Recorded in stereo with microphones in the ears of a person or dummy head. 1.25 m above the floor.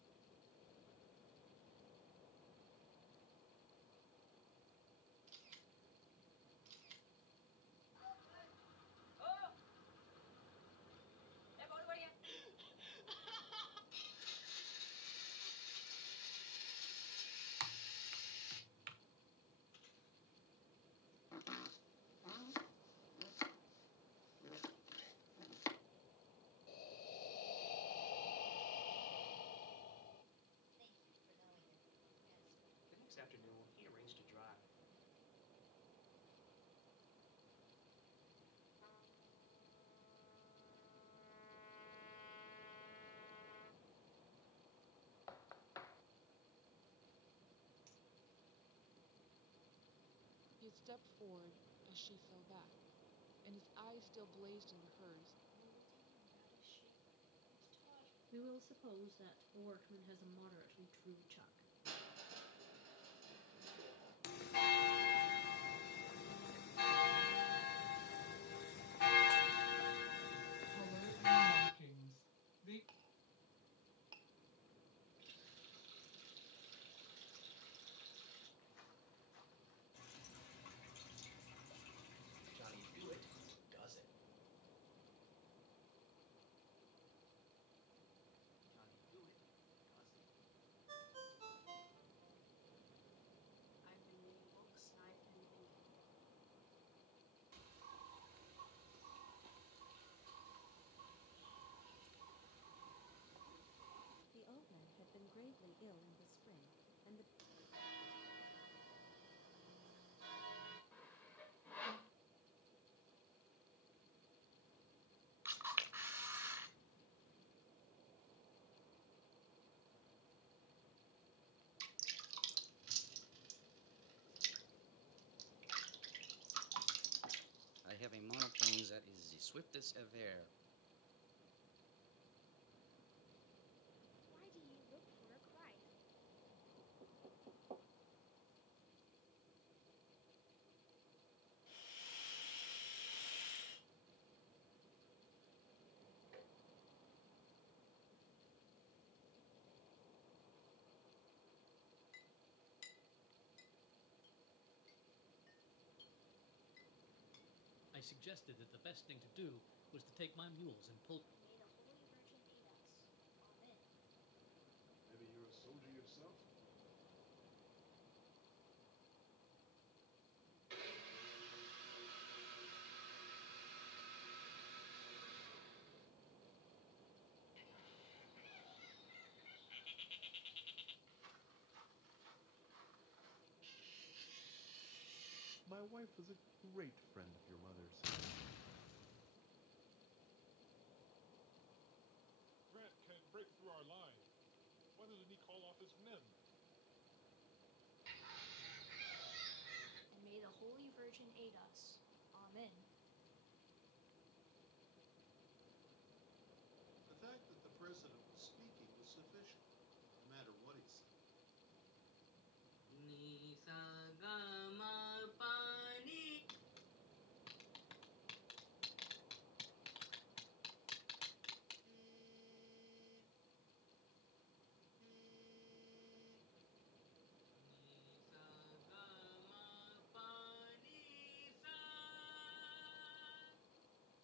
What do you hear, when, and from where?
5.3 s a camera shutter: 40° right (ahead or behind), 3.5 m
8.0 s a shout: 80° left, 3 m
12.2 s laughter: centre (ahead or behind), 1.5 m
13.9 s a blender: 80° left, 5 m
17.6 s typing on a keyboard: 45° right (ahead or behind), 1.3 m
19.7 s chewing: 60° left (ahead or behind), 7 m
21.3 s chopping: 15° left (ahead or behind), 2 m
26.7 s breathing: 50° left (ahead or behind), 0.6 m
30.8 s a woman speaking: 50° right (ahead or behind), 7.5 m
32.9 s a man speaking: 70° left (ahead or behind), 4 m
38.8 s a trumpet: 50° left (ahead or behind), 3.5 m
45.3 s knocking: 15° left (ahead or behind), 0.5 m
47.9 s a clink: 55° right (ahead or behind), 6 m
50.6 s a woman speaking: 20° right (ahead or behind), 0.6 m
55.5 s a woman speaking: 55° right (ahead or behind), 7.5 m
58.3 s a woman speaking: 50° right (ahead or behind), 1.3 m
61.9 s crushing: 75° right (ahead or behind), 5.5 m
64.2 s a bell: 55° left (ahead or behind), 0.8 m
70.7 s a woman speaking: 80° left, 6.5 m
72.9 s a clink: 30° right (ahead or behind), 1.6 m
75.2 s a running tap: 70° right (ahead or behind), 6 m
78.6 s footsteps: 70° left (ahead or behind), 3.5 m
79.9 s dripping: 60° left (ahead or behind), 5 m
82.5 s a man speaking: 50° right (ahead or behind), 5.5 m
88.7 s a man speaking: 20° left (ahead or behind), 3 m
90.9 s a ringtone: 35° right (ahead or behind), 1.0 m
93.8 s a woman speaking: 65° left (ahead or behind), 7.5 m
97.5 s a bird: 50° right (ahead or behind), 2 m
104.3 s a woman speaking: 30° left (ahead or behind), 0.8 m
107.4 s a bell: 70° right (ahead or behind), 2.5 m
110.9 s sawing: 5° left (ahead or behind), 1.2 m
115.5 s a camera shutter: 10° right (ahead or behind), 2.5 m
121.8 s dripping: 80° right, 1.5 m
127.8 s a man speaking: 75° right (ahead or behind), 0.8 m
134.3 s a woman speaking: 10° left (ahead or behind), 1.3 m
136.8 s knocking: 40° right (ahead or behind), 0.9 m
141.7 s a hiss: 45° left (ahead or behind), 4 m
146.3 s tapping: 65° right (ahead or behind), 6.5 m
152.1 s a clink: 60° left (ahead or behind), 3.5 m
157.9 s a man speaking: 75° left (ahead or behind), 0.9 m
161.3 s a woman speaking: 65° left (ahead or behind), 3.5 m
165.1 s a man speaking: 10° right (ahead or behind), 2.5 m
170.7 s a blender: 55° right (ahead or behind), 7 m
177.6 s a bird: 25° left (ahead or behind), 1.5 m
181.1 s footsteps: 75° right (ahead or behind), 7.5 m; by 183.4 s 80° right, 6.5 m
183.6 s cutlery clinking: 45° right (ahead or behind), 6 m
185.7 s a man speaking: 10° right (ahead or behind), 0.6 m
188.0 s an explosion: 85° left, 0.5 m
192.7 s a man speaking: 25° right (ahead or behind), 1.3 m
198.1 s a bird: 65° right (ahead or behind), 5 m
200.1 s a woman speaking: 70° right (ahead or behind), 1.9 m
207.1 s a man speaking: 75° right (ahead or behind), 2.5 m
212.9 s singing: 85° left, 3.5 m
216.5 s tapping: 30° left (ahead or behind), 2 m
221.8 s a phone buzzing: 60° right (ahead or behind), 4 m
227.5 s singing: 70° left (ahead or behind), 3.5 m